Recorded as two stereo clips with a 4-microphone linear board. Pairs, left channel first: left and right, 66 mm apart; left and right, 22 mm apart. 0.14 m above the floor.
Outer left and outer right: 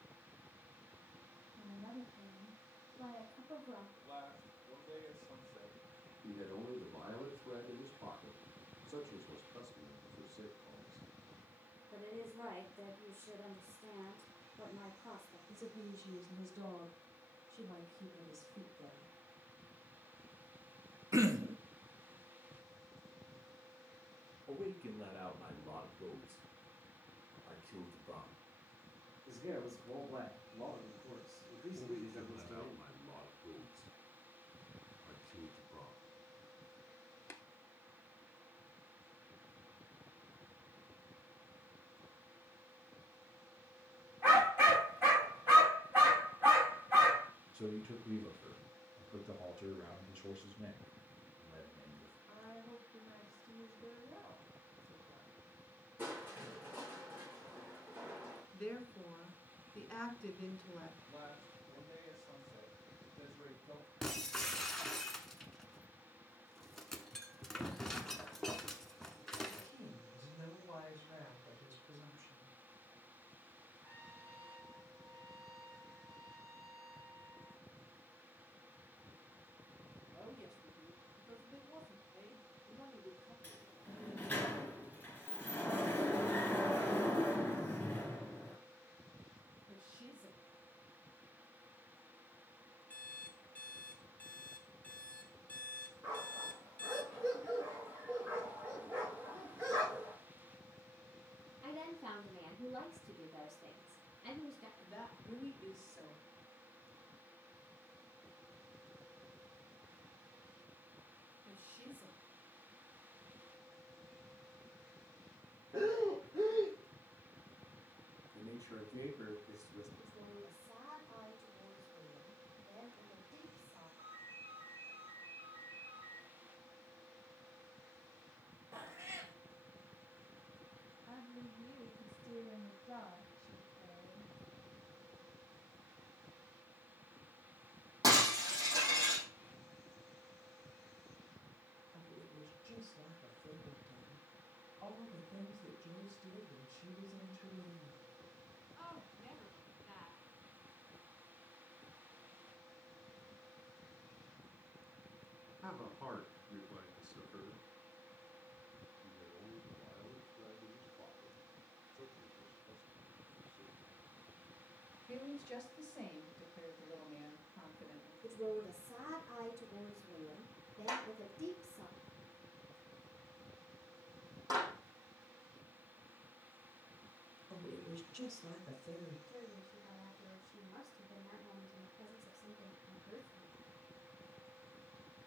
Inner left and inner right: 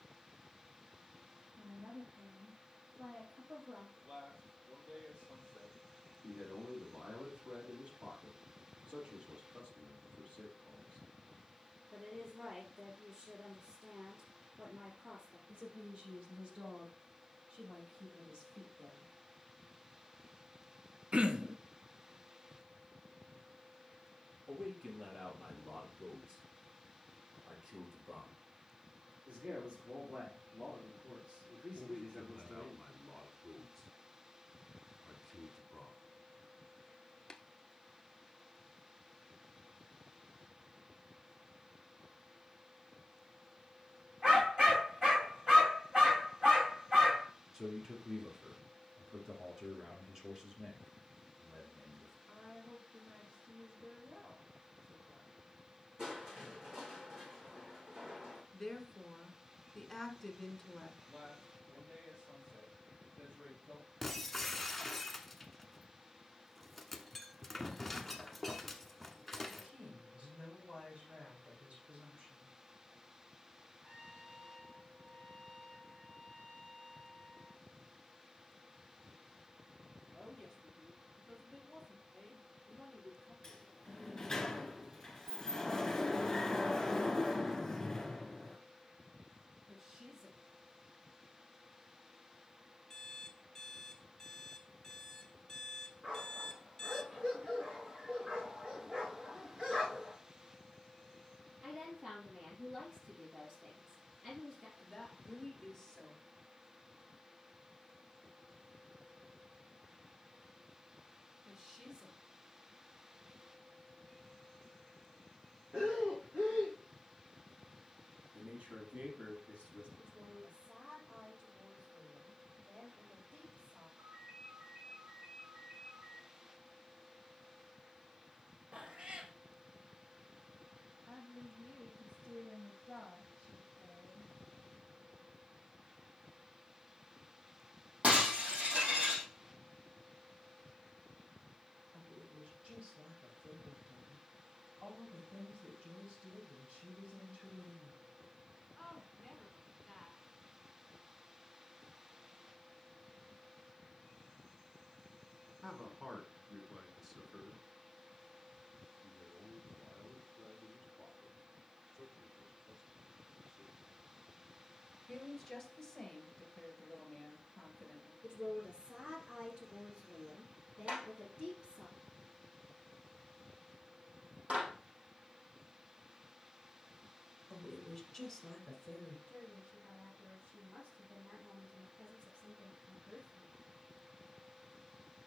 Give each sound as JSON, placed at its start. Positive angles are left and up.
{"t": 1.6, "sound": "a woman speaking", "side_deg": -30, "distance_m": 3.5}
{"t": 4.0, "sound": "a man speaking", "side_deg": -40, "distance_m": 4.0}
{"t": 6.2, "sound": "a man speaking", "side_deg": -60, "distance_m": 3.0}
{"t": 11.9, "sound": "a woman speaking", "side_deg": -45, "distance_m": 1.9}
{"t": 15.5, "sound": "a woman speaking", "side_deg": -45, "distance_m": 3.5}
{"t": 21.1, "sound": "throat clearing", "side_deg": -55, "distance_m": 0.6}
{"t": 24.5, "sound": "a man speaking", "side_deg": -30, "distance_m": 3.0}
{"t": 29.3, "sound": "a man speaking", "side_deg": -55, "distance_m": 2.5}
{"t": 31.8, "sound": "a man speaking", "side_deg": -5, "distance_m": 1.1}
{"t": 37.3, "sound": "tapping", "side_deg": 35, "distance_m": 0.6}
{"t": 44.2, "sound": "a dog barking", "side_deg": -35, "distance_m": 4.0}
{"t": 47.5, "sound": "a man speaking", "side_deg": -20, "distance_m": 2.0}
{"t": 52.3, "sound": "a woman speaking", "side_deg": -40, "distance_m": 3.0}
{"t": 56.0, "sound": "crushing", "side_deg": -30, "distance_m": 2.5}
{"t": 58.5, "sound": "a woman speaking", "side_deg": 15, "distance_m": 1.2}
{"t": 61.0, "sound": "a man speaking", "side_deg": -60, "distance_m": 2.5}
{"t": 64.0, "sound": "breaking glass", "side_deg": 5, "distance_m": 0.9}
{"t": 69.5, "sound": "a woman speaking", "side_deg": -40, "distance_m": 5.0}
{"t": 73.8, "sound": "a trumpet", "side_deg": -50, "distance_m": 3.0}
{"t": 80.1, "sound": "a woman speaking", "side_deg": -10, "distance_m": 3.0}
{"t": 83.4, "sound": "a sliding door", "side_deg": 20, "distance_m": 2.0}
{"t": 89.7, "sound": "a woman speaking", "side_deg": -15, "distance_m": 2.0}
{"t": 92.9, "sound": "an alarm clock", "side_deg": 20, "distance_m": 0.8}
{"t": 96.0, "sound": "a dog barking", "side_deg": -35, "distance_m": 5.0}
{"t": 101.6, "sound": "a woman speaking", "side_deg": -30, "distance_m": 3.5}
{"t": 104.8, "sound": "a woman speaking", "side_deg": 10, "distance_m": 2.5}
{"t": 111.5, "sound": "a woman speaking", "side_deg": -30, "distance_m": 1.8}
{"t": 115.7, "sound": "breathing", "side_deg": -50, "distance_m": 3.0}
{"t": 118.3, "sound": "a man speaking", "side_deg": -70, "distance_m": 3.0}
{"t": 120.0, "sound": "a woman speaking", "side_deg": -65, "distance_m": 5.0}
{"t": 124.0, "sound": "a ringtone", "side_deg": -70, "distance_m": 2.5}
{"t": 128.7, "sound": "a cat meowing", "side_deg": -45, "distance_m": 0.9}
{"t": 131.1, "sound": "a woman speaking", "side_deg": -50, "distance_m": 5.0}
{"t": 138.0, "sound": "breaking glass", "side_deg": -70, "distance_m": 3.5}
{"t": 141.9, "sound": "a woman speaking", "side_deg": -40, "distance_m": 5.5}
{"t": 148.8, "sound": "a woman speaking", "side_deg": 5, "distance_m": 1.3}
{"t": 155.6, "sound": "a man speaking", "side_deg": -15, "distance_m": 1.3}
{"t": 159.0, "sound": "a man speaking", "side_deg": -10, "distance_m": 2.0}
{"t": 165.1, "sound": "a woman speaking", "side_deg": 15, "distance_m": 2.0}
{"t": 168.2, "sound": "a woman speaking", "side_deg": -40, "distance_m": 2.5}
{"t": 170.9, "sound": "a clap", "side_deg": -70, "distance_m": 4.5}
{"t": 177.5, "sound": "a woman speaking", "side_deg": 10, "distance_m": 1.7}
{"t": 179.3, "sound": "a woman speaking", "side_deg": -75, "distance_m": 4.0}